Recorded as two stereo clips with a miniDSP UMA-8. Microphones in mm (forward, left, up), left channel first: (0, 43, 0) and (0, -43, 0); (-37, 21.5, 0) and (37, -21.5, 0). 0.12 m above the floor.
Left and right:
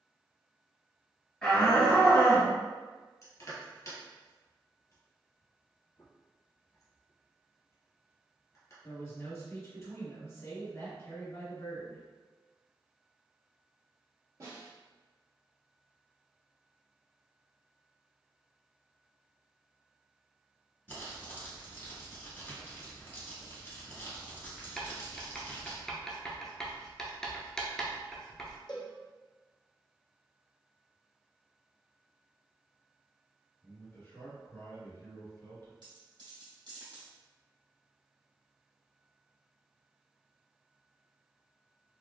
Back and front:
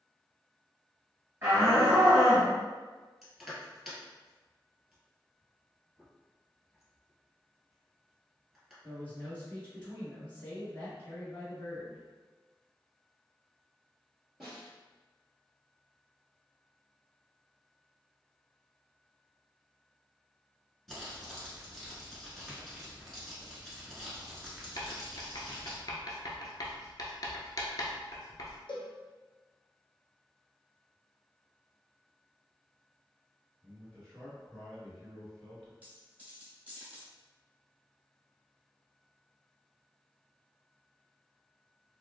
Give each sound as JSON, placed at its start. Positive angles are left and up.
{"t": 1.4, "sound": "a shout", "azimuth_deg": 25, "distance_m": 1.3}
{"t": 3.2, "sound": "crushing", "azimuth_deg": 55, "distance_m": 1.6}
{"t": 8.8, "sound": "a man speaking", "azimuth_deg": 95, "distance_m": 1.7}
{"t": 14.4, "sound": "a snare drum", "azimuth_deg": -115, "distance_m": 1.8}
{"t": 20.9, "sound": "crumpling", "azimuth_deg": 65, "distance_m": 1.1}
{"t": 24.8, "sound": "writing", "azimuth_deg": 175, "distance_m": 0.6}
{"t": 28.7, "sound": "a cowbell", "azimuth_deg": 125, "distance_m": 0.9}
{"t": 33.6, "sound": "a man speaking", "azimuth_deg": 80, "distance_m": 1.7}
{"t": 35.8, "sound": "a dropped coin", "azimuth_deg": -100, "distance_m": 1.7}